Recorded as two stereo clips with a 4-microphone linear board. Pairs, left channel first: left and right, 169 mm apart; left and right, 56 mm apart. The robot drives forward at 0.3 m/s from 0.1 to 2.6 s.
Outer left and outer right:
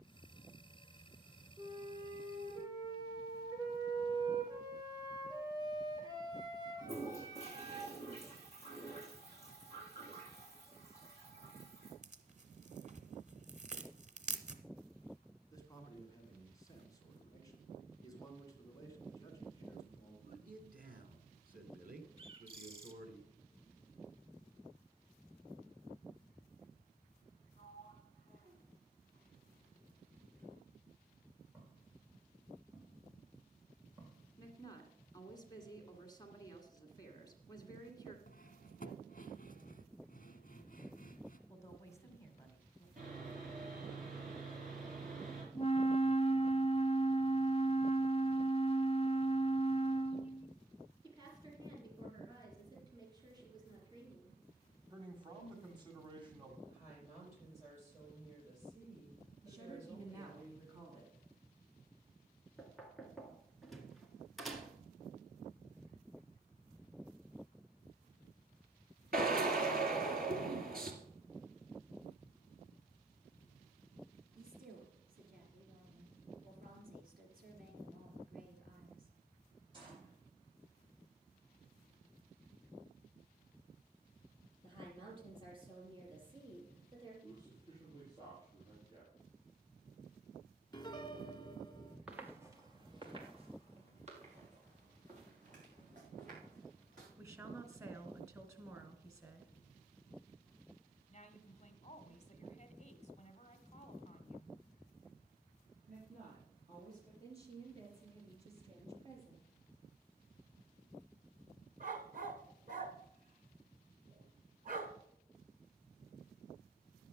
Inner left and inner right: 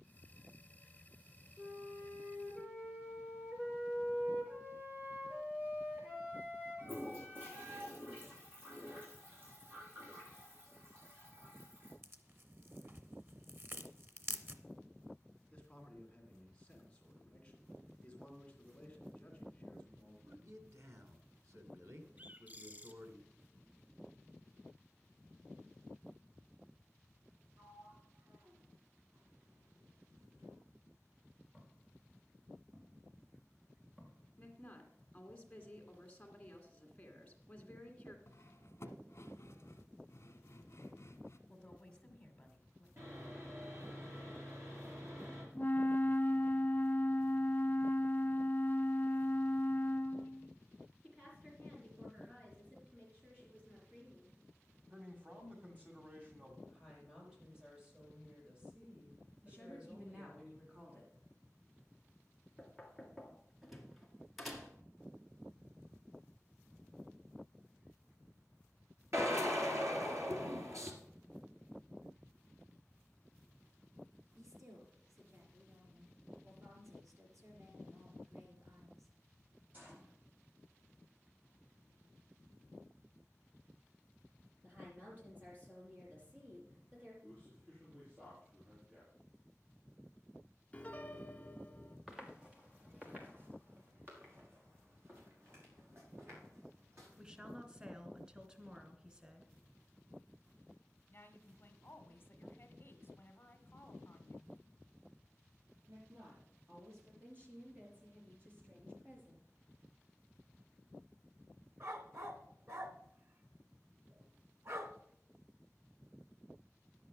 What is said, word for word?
McNutt, always busy over somebody else's affairs, was very curious. Well, don't waste them here, buddy. He passed her hand before her eyes as if to make sure she was not breathing. Turning from the consideration of high mountains are so near the sea, the shudder to him now when he recalled it. Surveying them all with grave eyes. The high mountains are so near the sea that they're sufficiently soft to prevent death. We shall not sail until tomorrow, he said. Now you complain always that your head aches whenever I call upon you. McNutt. Always, but then she and Betsy had each a strange present.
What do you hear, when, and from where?
1.6 s a flute: 30° right (ahead or behind), 2.5 m; by 7.8 s 25° right (ahead or behind), 2.5 m
6.8 s a toilet flushing: 40° right (ahead or behind), 7 m
12.0 s tearing paper: 45° right (ahead or behind), 1.0 m
15.5 s a man speaking: 20° left (ahead or behind), 2.5 m
20.3 s a man speaking: 60° right (ahead or behind), 1.8 m
22.2 s a bird: 35° right (ahead or behind), 1.4 m
27.6 s a sliding door: 60° right (ahead or behind), 1.8 m
31.5 s footsteps: 20° right (ahead or behind), 8 m; by 34.3 s 25° right (ahead or behind), 4.5 m
34.4 s a woman speaking: 25° left (ahead or behind), 2.5 m
38.3 s cutlery clinking: 60° left (ahead or behind), 0.9 m
41.5 s a woman speaking: 15° left (ahead or behind), 2 m
43.0 s sawing: 55° right (ahead or behind), 5.5 m
45.5 s a flute: 35° left (ahead or behind), 0.6 m
51.0 s a woman speaking: 25° right (ahead or behind), 4.5 m
54.9 s a man speaking: 30° right (ahead or behind), 1.9 m
56.7 s a woman speaking: 15° right (ahead or behind), 7.5 m
59.4 s a woman speaking: 25° right (ahead or behind), 2.5 m
62.6 s knocking: centre (ahead or behind), 1.9 m
69.1 s a drill: 65° right (ahead or behind), 2 m
74.3 s a woman speaking: 65° right (ahead or behind), 4 m
79.7 s a gunshot: 30° right (ahead or behind), 7.5 m
84.6 s a woman speaking: 30° right (ahead or behind), 5.5 m
87.2 s a man speaking: 30° right (ahead or behind), 4.5 m
90.7 s a piano: 25° left (ahead or behind), 0.8 m
92.1 s footsteps: 5° right (ahead or behind), 2 m; by 97.1 s 55° right (ahead or behind), 9 m
97.2 s a woman speaking: 20° right (ahead or behind), 1.7 m
101.1 s a woman speaking: 45° left (ahead or behind), 1.5 m
105.9 s a woman speaking: 50° right (ahead or behind), 6 m
107.2 s a woman speaking: 35° right (ahead or behind), 5 m
111.8 s a dog barking: 55° right (ahead or behind), 0.9 m